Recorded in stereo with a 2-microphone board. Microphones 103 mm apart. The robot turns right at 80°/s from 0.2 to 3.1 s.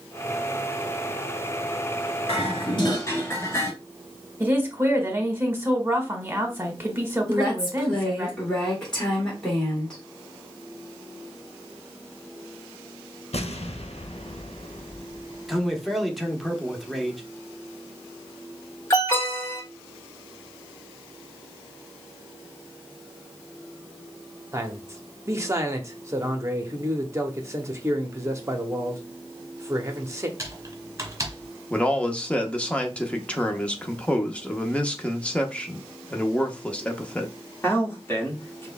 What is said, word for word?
It is queer that anything so rough on the outside could be so pretty Let's within. Let's play Ragtime Band. Tongue fairly turned purple with rage. Silence. Be silent, said Andre, who knew the delicate sense of hearing possessed by the walls. For heaven's sake. When all is said, the scientific term is composed of a misconception and a worthless epithet. How, then,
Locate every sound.
2.3 s dishes clattering: 90° left, 2.5 m; by 3.7 s 155° left, 2.5 m
4.4 s a woman speaking: 20° right (ahead or behind), 1.5 m
7.3 s a woman speaking: 10° left (ahead or behind), 1.9 m
13.3 s an explosion: 75° left (ahead or behind), 0.6 m
15.5 s a man speaking: centre (ahead or behind), 1.0 m
18.9 s an alarm: 30° left (ahead or behind), 2 m
24.5 s a man speaking: 25° right (ahead or behind), 0.8 m
30.4 s typing on a keyboard: 30° right (ahead or behind), 1.5 m
31.7 s a man speaking: 10° left (ahead or behind), 0.7 m
37.6 s a man speaking: 25° left (ahead or behind), 1.4 m